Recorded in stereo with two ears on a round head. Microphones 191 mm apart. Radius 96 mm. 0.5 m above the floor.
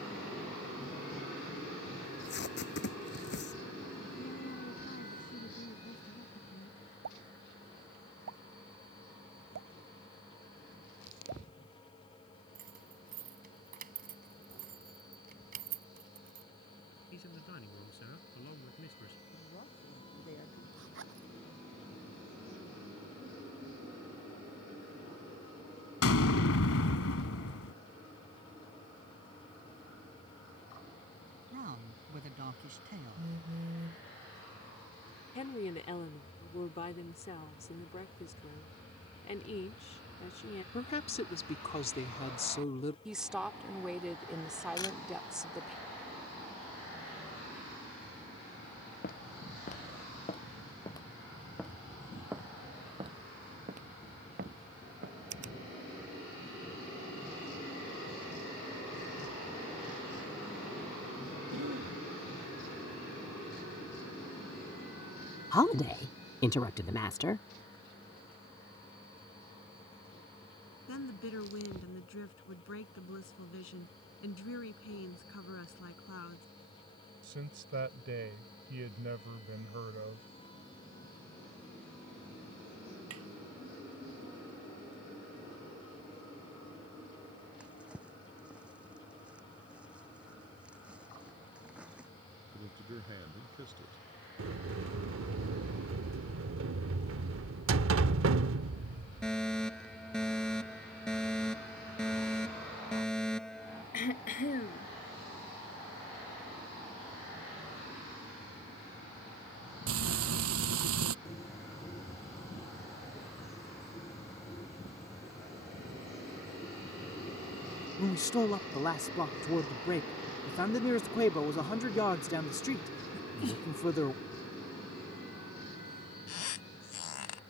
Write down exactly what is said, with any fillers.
He's in the dining room, sir, along with Mistress. What? They are brown with a darkish tail. Mm-hmm. Henry and Eleanor were by themselves in the breakfast room, and each, as she entered... Perhaps it was because they had so little... He stopped and waited in the silent depths of the... Holiday? Interrupted the master. Then the bitter wind and the drift would break the blissful vision, and dreary pains cover us like clouds. Since that day, he had never been heard of. He lifted her hand and kissed it. When we stole up the last block toward the break, we found the nearest Quabo was a hundred yards down the street. Looking further...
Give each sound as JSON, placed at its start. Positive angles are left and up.
{"t": 2.0, "sound": "tape being pulled", "side_deg": 55}
{"t": 4.2, "sound": "a woman speaking", "side_deg": 40}
{"t": 7.0, "sound": "a pop", "side_deg": -80}
{"t": 12.6, "sound": "keys jangling", "side_deg": -45}
{"t": 17.1, "sound": "a man speaking", "side_deg": 50}
{"t": 19.3, "sound": "a woman speaking", "side_deg": 40}
{"t": 20.7, "sound": "a zipper", "side_deg": -65}
{"t": 26.0, "sound": "an explosion", "side_deg": 70}
{"t": 31.5, "sound": "a man speaking", "side_deg": -40}
{"t": 33.2, "sound": "a phone buzzing", "side_deg": -35}
{"t": 35.4, "sound": "a woman speaking", "side_deg": 30}
{"t": 40.7, "sound": "a woman speaking", "side_deg": 30}
{"t": 43.0, "sound": "a woman speaking", "side_deg": -5}
{"t": 44.8, "sound": "a camera shutter", "side_deg": 20}
{"t": 49.0, "sound": "footsteps", "side_deg": 45}
{"t": 55.3, "sound": "a finger snap", "side_deg": -85}
{"t": 61.5, "sound": "a cough", "side_deg": -75}
{"t": 65.5, "sound": "a woman speaking", "side_deg": 15}
{"t": 70.9, "sound": "a woman speaking", "side_deg": 70}
{"t": 77.2, "sound": "a man speaking", "side_deg": -55}
{"t": 83.1, "sound": "tapping", "side_deg": -80}
{"t": 87.6, "sound": "a drawer", "side_deg": -5}
{"t": 92.5, "sound": "a man speaking", "side_deg": -20}
{"t": 94.4, "sound": "a sliding door", "side_deg": -65}
{"t": 99.2, "sound": "a fire alarm", "side_deg": 5}
{"t": 103.9, "sound": "throat clearing", "side_deg": 40}
{"t": 109.9, "sound": "frying", "side_deg": -70}
{"t": 111.2, "sound": "a bird", "side_deg": 15}
{"t": 118.0, "sound": "a man speaking", "side_deg": 15}
{"t": 123.1, "sound": "a sneeze", "side_deg": 25}
{"t": 126.3, "sound": "a squeak", "side_deg": 75}